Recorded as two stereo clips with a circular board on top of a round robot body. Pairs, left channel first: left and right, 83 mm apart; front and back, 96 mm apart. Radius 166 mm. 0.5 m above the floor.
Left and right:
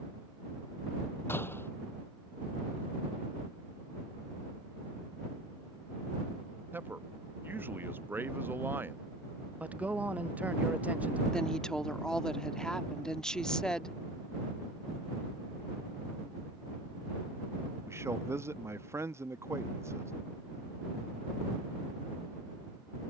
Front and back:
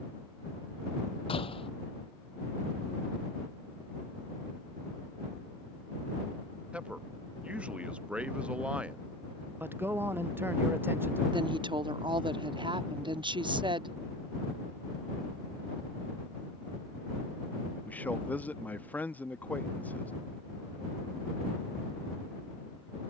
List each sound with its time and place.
1.3 s a door slam: 25° left
6.7 s a man speaking: 115° right
9.6 s a man speaking: 140° right
11.3 s a woman speaking: 170° left
17.9 s a man speaking: 60° right